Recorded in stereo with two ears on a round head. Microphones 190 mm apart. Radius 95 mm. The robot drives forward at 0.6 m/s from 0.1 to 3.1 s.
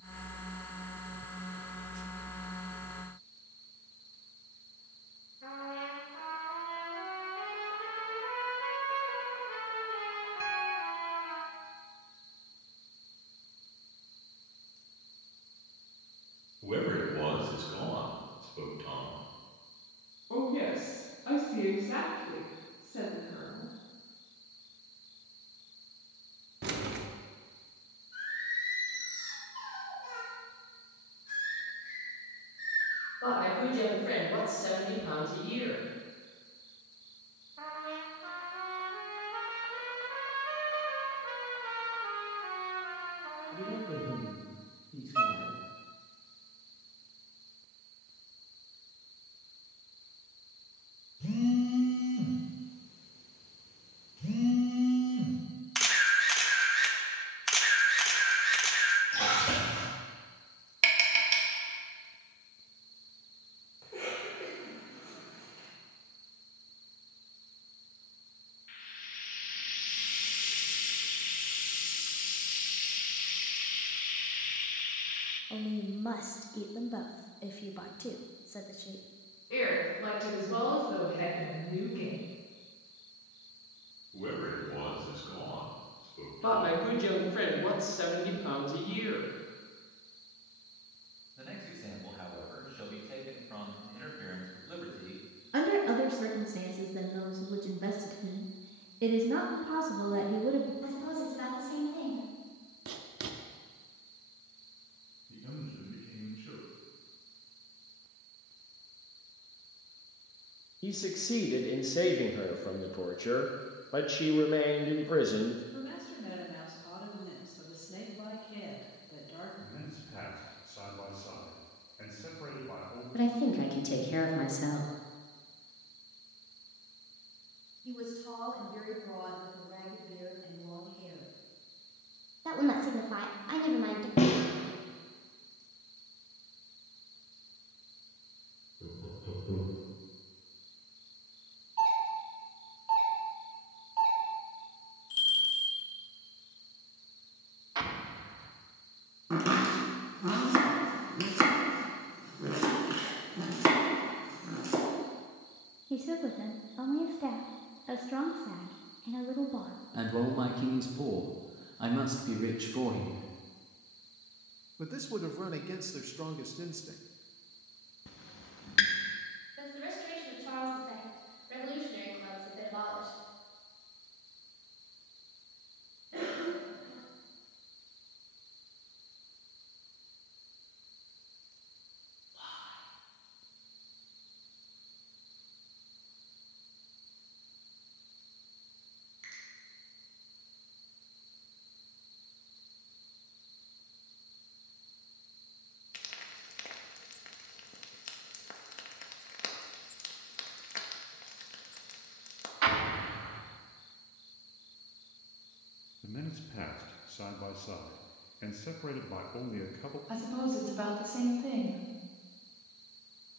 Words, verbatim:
Whoever it was is gone, spoke Tom. "Oh, yes, I see exactly," said the Colonel. But my good young friend, what's seventy pounds a year?" "Look at him," he smiled. "Only you must eat them both, if you buy two," said the sheep. Eric liked it as well as though it had been a new game. Whoever it was is gone, spoke But my Tom. good young friend, what's seventy pounds a year?" The next example, however, shall be taken from An Interference with Liberty. Under other circumstances than those which invested him, it is not impossible that he would have been. I suppose it's about the same thing. The engine became choked. He succeeded in saving her from the torture, but she remained imprisoned. Her master met a mouse caught a glimpse of a snake-like head that darkened. Minutes passed side by side and separated by only. But I think I can take care of myself. He was tall and very broad, with a ragged beard and long hair. That will not signify. I never mind. He took with him only a staff, a strong sack, and a little bar. And while my king is poor, I must be rich for him. But this would have run against their strongest instinct. Since the restoration of Charles the Second, revolutionary clubs have been abolished. The minutes passed side by side and separated by only a couple. I suppose it's about the same thing.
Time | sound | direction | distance
5.4 | a trumpet | 35° left (ahead or behind) | 3 m
10.4 | a piano | 15° right (ahead or behind) | 0.8 m
16.6 | a man speaking | 35° right (ahead or behind) | 3 m
20.3 | a woman speaking | 60° left (ahead or behind) | 1.7 m
26.6 | keys jangling | 50° right (ahead or behind) | 0.8 m
28.1 | singing | 40° left (ahead or behind) | 2 m
33.2 | a woman speaking | 55° left (ahead or behind) | 3.5 m
37.6 | a trumpet | 20° right (ahead or behind) | 1.0 m
43.5 | a man speaking | 15° left (ahead or behind) | 2.5 m
45.1 | a violin | 10° right (ahead or behind) | 0.6 m
51.2 | a phone buzzing | 30° left (ahead or behind) | 1.0 m
55.8 | a camera shutter | centre (ahead or behind) | 0.8 m
59.1 | a splash | 10° left (ahead or behind) | 3.5 m
60.8 | tapping | 30° right (ahead or behind) | 1.1 m
63.8 | a cough | 15° left (ahead or behind) | 2.5 m
68.7 | frying | 40° left (ahead or behind) | 0.6 m
75.5 | a woman speaking | 10° left (ahead or behind) | 0.8 m
79.5 | a woman speaking | 65° left (ahead or behind) | 3.5 m
84.1 | a man speaking | 55° left (ahead or behind) | 3 m
86.4 | a woman speaking | 65° left (ahead or behind) | 1.6 m
91.4 | a man speaking | 5° right (ahead or behind) | 3.5 m
95.5 | a woman speaking | 45° right (ahead or behind) | 0.8 m
100.8 | a woman speaking | 60° left (ahead or behind) | 4 m
102.8 | writing | 70° right (ahead or behind) | 0.7 m
105.3 | a man speaking | 25° right (ahead or behind) | 3.5 m
110.8 | a man speaking | 20° left (ahead or behind) | 0.6 m
115.7 | a woman speaking | 25° left (ahead or behind) | 2 m
119.6 | a man speaking | 15° left (ahead or behind) | 3.5 m
123.1 | a woman speaking | 50° left (ahead or behind) | 1.1 m
127.8 | a woman speaking | 5° right (ahead or behind) | 4 m
132.4 | a woman speaking | 20° right (ahead or behind) | 0.9 m
134.2 | a snare drum | 30° left (ahead or behind) | 0.6 m
138.8 | laughter | 30° left (ahead or behind) | 2 m
141.8 | a doorbell | 25° right (ahead or behind) | 1.7 m
145.1 | a bell | 75° left (ahead or behind) | 1.2 m
147.8 | an explosion | 20° right (ahead or behind) | 0.6 m
149.3 | chopping | 15° right (ahead or behind) | 1.8 m
155.9 | a woman speaking | 5° right (ahead or behind) | 0.7 m
159.9 | a man speaking | 20° right (ahead or behind) | 0.8 m
164.8 | a man speaking | 15° right (ahead or behind) | 0.6 m
168.1 | a squeak | 60° left (ahead or behind) | 0.7 m
169.6 | a woman speaking | 45° right (ahead or behind) | 4 m
176.1 | a cough | 50° right (ahead or behind) | 1.4 m
182.3 | whispering | 65° left (ahead or behind) | 1.6 m
189.2 | a finger snap | 30° right (ahead or behind) | 2 m
195.9 | frying | 40° left (ahead or behind) | 0.6 m
202.6 | an explosion | 70° right (ahead or behind) | 1.0 m
206.0 | a man speaking | 35° left (ahead or behind) | 0.5 m
210.1 | a woman speaking | 10° right (ahead or behind) | 1.7 m